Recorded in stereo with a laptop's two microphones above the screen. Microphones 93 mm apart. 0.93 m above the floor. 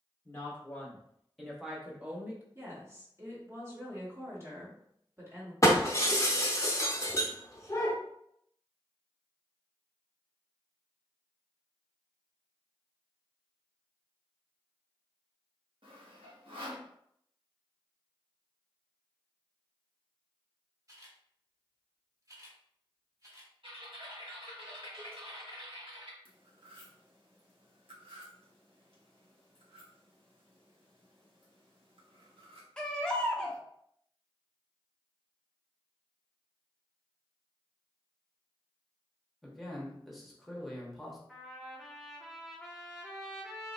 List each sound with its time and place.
0.2 s a woman speaking: 25° left (ahead or behind), 0.8 m; by 2.4 s 20° right (ahead or behind), 1.1 m
2.5 s a woman speaking: 30° right (ahead or behind), 1.7 m
5.6 s breaking glass: 35° left (ahead or behind), 0.6 m
15.8 s sawing: 65° right (ahead or behind), 1.3 m
20.9 s a camera shutter: 35° right (ahead or behind), 1.1 m
23.6 s typing on a keyboard: 75° right (ahead or behind), 1.9 m
26.2 s cutlery clinking: 70° right (ahead or behind), 1.2 m
32.8 s a baby crying: 10° left (ahead or behind), 0.7 m
39.4 s a man speaking: centre (ahead or behind), 1.2 m
41.3 s a trumpet: centre (ahead or behind), 0.9 m